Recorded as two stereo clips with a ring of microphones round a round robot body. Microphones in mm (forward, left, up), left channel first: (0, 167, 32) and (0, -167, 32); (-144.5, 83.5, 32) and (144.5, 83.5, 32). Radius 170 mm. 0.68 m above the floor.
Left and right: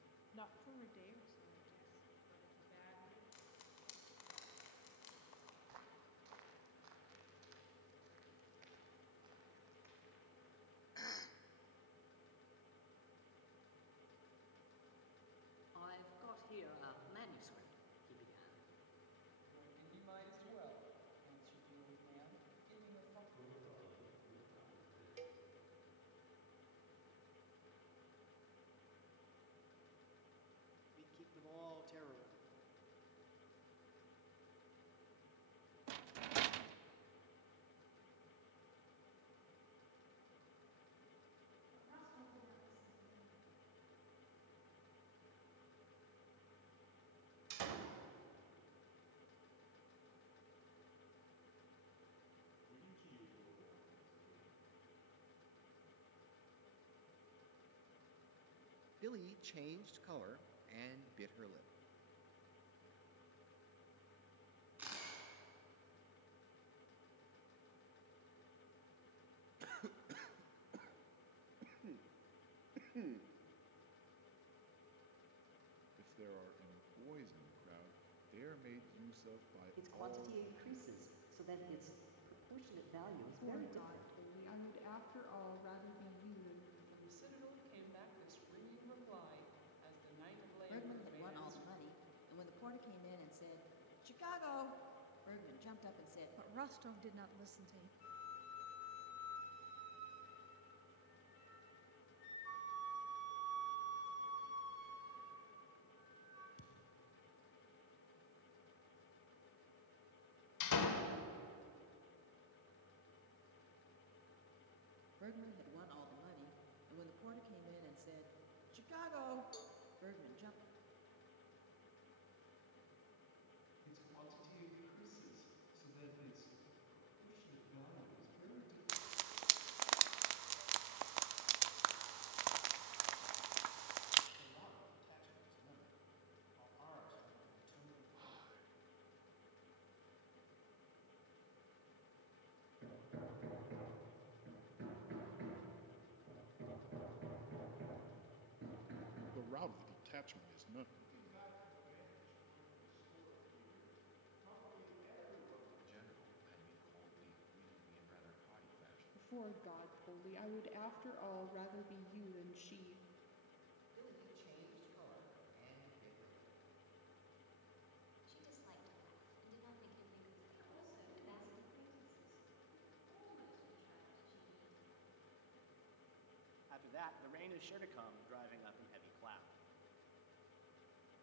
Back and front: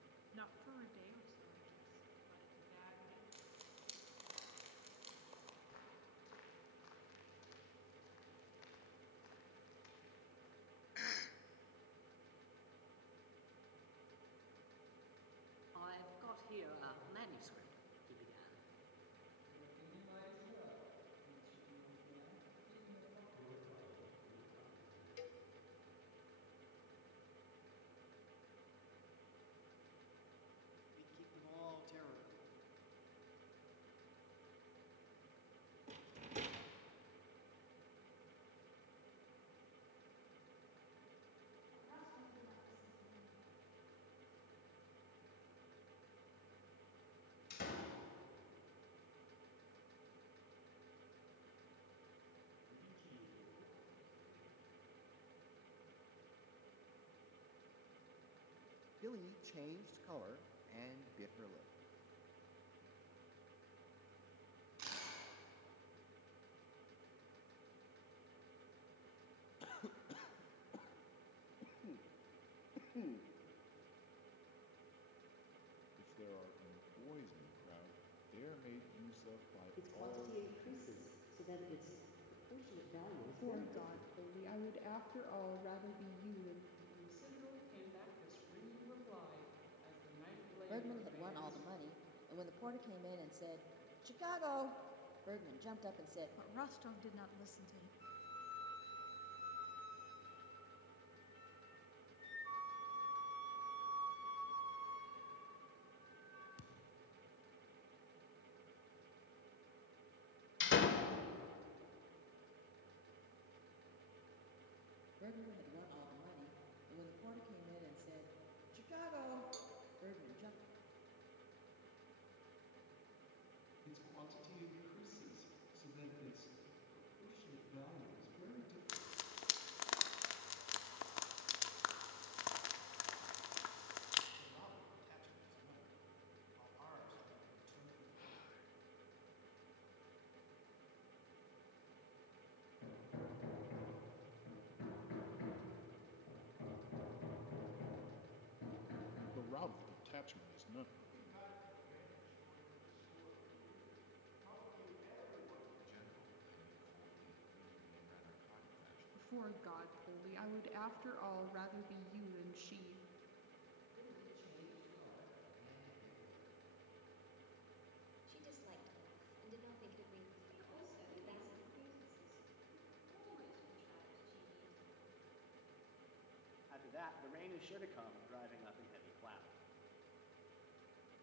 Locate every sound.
0.3 s a woman speaking: 20° left, 1.0 m; by 3.2 s 30° left, 3 m
3.3 s frying: 70° left, 3 m
5.6 s footsteps: 110° right, 2.5 m; by 10.8 s 175° left, 3 m
10.9 s a cough: 160° left, 0.6 m
15.7 s a man speaking: 40° left, 1.7 m
19.5 s a woman speaking: 65° right, 4 m
23.3 s a man speaking: 165° right, 10 m
25.2 s a cowbell: 160° right, 1.4 m
31.0 s a man speaking: straight behind, 1.6 m
35.9 s a rattle: 70° right, 0.6 m
41.7 s a woman speaking: 20° right, 5.5 m
47.5 s a door slam: 115° right, 1.9 m
52.7 s a man speaking: 15° left, 8 m
59.0 s a man speaking: 75° right, 0.6 m
64.8 s a camera shutter: 5° right, 7.5 m
69.6 s a cough: 125° right, 0.6 m
76.0 s a man speaking: 125° right, 1.1 m
79.8 s a man speaking: 115° right, 1.5 m
83.2 s a woman speaking: 120° left, 1.3 m
86.7 s a woman speaking: 90° right, 3.5 m
90.7 s a woman speaking: 75° left, 1.6 m
96.4 s a woman speaking: 145° right, 1.0 m
98.0 s a flute: 105° left, 7.5 m
102.5 s a flute: 10° right, 4 m
106.6 s a thud: 145° left, 2 m
110.6 s a door slam: 130° left, 1.8 m
115.2 s a woman speaking: 55° right, 1.5 m
119.5 s a cowbell: 15° left, 1.4 m
123.8 s a man speaking: 110° left, 7 m
128.9 s frying: 125° right, 0.6 m
134.4 s a man speaking: 15° left, 4.5 m
138.1 s whispering: 155° right, 0.8 m
142.8 s hammering: 150° right, 5.5 m
149.3 s a man speaking: 130° right, 0.9 m
150.9 s a man speaking: 20° right, 8 m
155.8 s a man speaking: straight behind, 4 m
159.2 s a woman speaking: 20° left, 1.1 m
163.9 s a man speaking: 55° right, 3 m
168.3 s a woman speaking: 60° left, 3.5 m
170.5 s a woman speaking: 35° left, 7.5 m
176.7 s a man speaking: 85° right, 1.4 m